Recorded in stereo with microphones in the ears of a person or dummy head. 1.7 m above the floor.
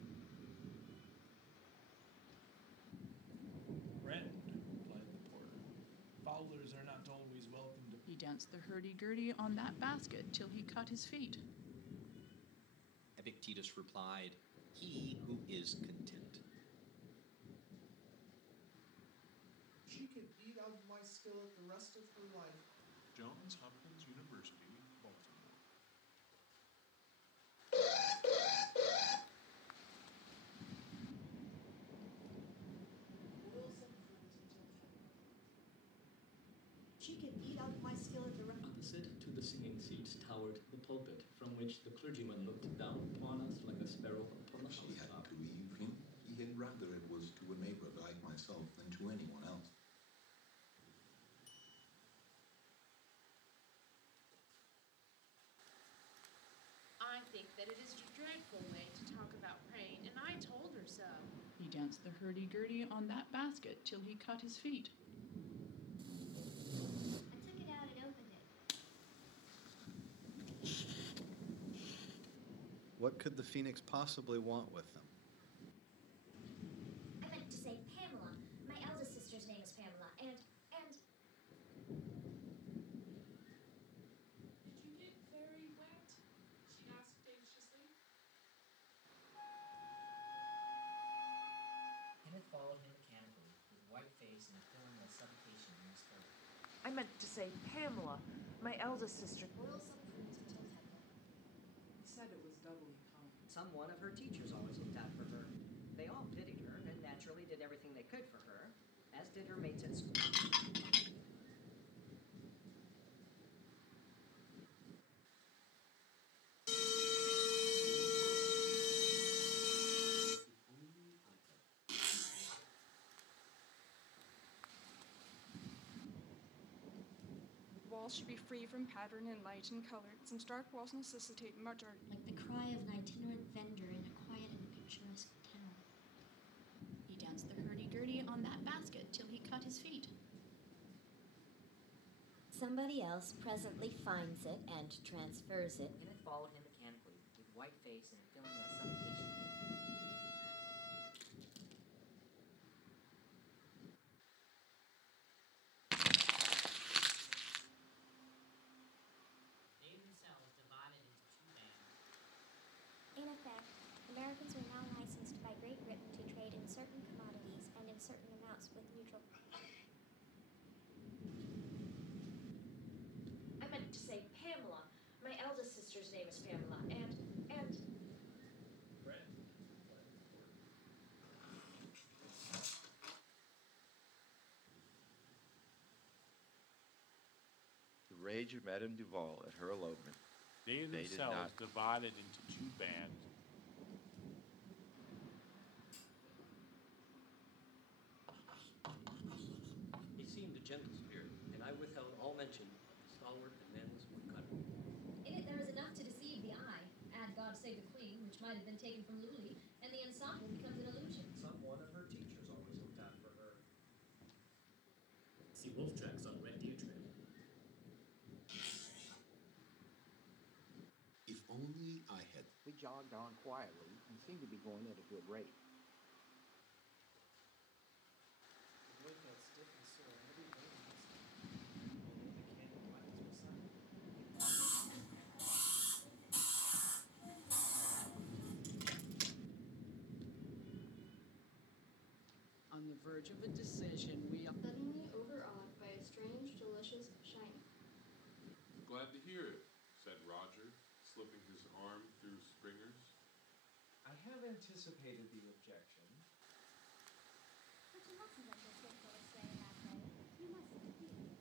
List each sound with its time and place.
4.0 s a man speaking: 55° right (ahead or behind), 1.7 m
8.1 s a woman speaking: 75° left (ahead or behind), 0.5 m
13.2 s a man speaking: 60° right (ahead or behind), 1.1 m
19.9 s a woman speaking: 50° right (ahead or behind), 7 m
23.1 s a man speaking: 70° left (ahead or behind), 2 m
27.7 s an alarm: 65° left (ahead or behind), 3.5 m
33.4 s a woman speaking: 45° left (ahead or behind), 7 m
37.0 s a woman speaking: 90° left, 5 m
38.6 s a man speaking: 75° left (ahead or behind), 4.5 m
44.6 s a man speaking: 80° left, 4 m
51.5 s a bell: 45° left (ahead or behind), 2.5 m
57.0 s a woman speaking: 90° right, 2.5 m
61.6 s a woman speaking: 75° left (ahead or behind), 0.8 m
66.0 s tape being pulled: 30° right (ahead or behind), 0.9 m
67.3 s a woman speaking: 65° left (ahead or behind), 5.5 m
68.7 s writing: 70° left (ahead or behind), 1.1 m
73.0 s a man speaking: 70° right (ahead or behind), 0.7 m
77.2 s a woman speaking: 55° right (ahead or behind), 8 m
84.6 s a woman speaking: 70° right (ahead or behind), 8 m
89.3 s a flute: 25° left (ahead or behind), 2 m
92.2 s a man speaking: 45° right (ahead or behind), 9.5 m
96.8 s a woman speaking: 15° left (ahead or behind), 1.0 m
99.6 s a woman speaking: 65° left (ahead or behind), 9.5 m
102.0 s a woman speaking: 15° left (ahead or behind), 5 m
103.5 s a man speaking: 50° left (ahead or behind), 2.5 m
110.2 s dishes clattering: 60° left (ahead or behind), 1.2 m
116.7 s an alarm: 50° left (ahead or behind), 3 m
120.5 s a man speaking: 5° right (ahead or behind), 4.5 m
121.9 s a zipper: 85° right, 4.5 m
127.8 s a woman speaking: centre (ahead or behind), 1.0 m
132.1 s a woman speaking: 60° left (ahead or behind), 3.5 m
137.1 s a woman speaking: 80° right, 2.0 m
142.5 s a woman speaking: 35° right (ahead or behind), 1.3 m
146.0 s a man speaking: 25° left (ahead or behind), 2.5 m
148.4 s a trumpet: 20° left (ahead or behind), 1.5 m
151.1 s a crack: 40° left (ahead or behind), 2.5 m
155.9 s crumpling: 5° right (ahead or behind), 1.2 m
159.8 s a man speaking: 80° right, 5.5 m
163.2 s a woman speaking: 40° right (ahead or behind), 1.5 m
169.3 s a sneeze: 55° left (ahead or behind), 4 m
173.6 s a woman speaking: 45° left (ahead or behind), 7 m
179.0 s a man speaking: 60° right (ahead or behind), 8.5 m
181.2 s a squeak: 60° left (ahead or behind), 5 m
188.1 s a man speaking: centre (ahead or behind), 0.7 m
190.7 s a man speaking: 25° left (ahead or behind), 0.8 m
195.9 s a clunk: 55° left (ahead or behind), 4 m
198.3 s writing: 25° right (ahead or behind), 1.1 m
200.2 s a man speaking: 70° left (ahead or behind), 2.5 m
205.2 s a woman speaking: 40° right (ahead or behind), 9.5 m
211.3 s a man speaking: 40° right (ahead or behind), 9 m
214.2 s an explosion: 25° left (ahead or behind), 5 m
215.6 s a man speaking: 80° right, 7 m
218.5 s a zipper: 70° left (ahead or behind), 6 m
221.3 s a man speaking: 70° right (ahead or behind), 1.7 m
222.7 s a man speaking: 10° right (ahead or behind), 0.7 m
228.9 s a man speaking: 45° right (ahead or behind), 2.5 m
234.3 s a scream: 30° left (ahead or behind), 3.5 m
238.6 s crushing: 50° right (ahead or behind), 8 m
242.7 s a woman speaking: 80° left, 1.2 m
244.6 s a woman speaking: 85° left, 6 m
248.9 s a man speaking: 70° left (ahead or behind), 3.5 m
254.0 s a man speaking: 65° left (ahead or behind), 8 m
257.9 s a woman speaking: 15° right (ahead or behind), 1.6 m